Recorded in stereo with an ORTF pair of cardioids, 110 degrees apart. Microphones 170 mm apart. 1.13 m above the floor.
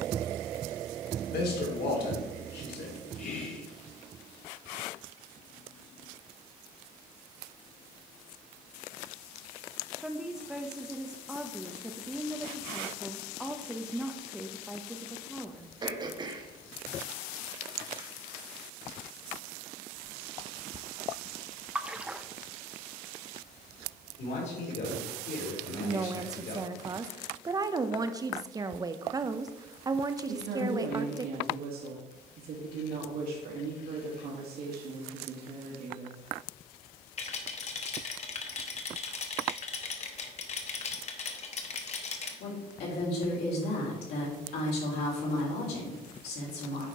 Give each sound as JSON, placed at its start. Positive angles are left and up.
{"t": 1.3, "sound": "a man speaking", "azimuth_deg": 65, "distance_m": 2.5}
{"t": 3.2, "sound": "whispering", "azimuth_deg": 45, "distance_m": 1.1}
{"t": 10.0, "sound": "a woman speaking", "azimuth_deg": -5, "distance_m": 0.7}
{"t": 15.8, "sound": "throat clearing", "azimuth_deg": -25, "distance_m": 1.1}
{"t": 21.8, "sound": "a splash", "azimuth_deg": -5, "distance_m": 0.5}
{"t": 24.2, "sound": "a man speaking", "azimuth_deg": 60, "distance_m": 3.5}
{"t": 25.8, "sound": "a woman speaking", "azimuth_deg": -25, "distance_m": 0.7}
{"t": 30.3, "sound": "a woman speaking", "azimuth_deg": -65, "distance_m": 2.5}
{"t": 37.2, "sound": "a rattle", "azimuth_deg": 40, "distance_m": 1.3}
{"t": 42.4, "sound": "a woman speaking", "azimuth_deg": 70, "distance_m": 3.5}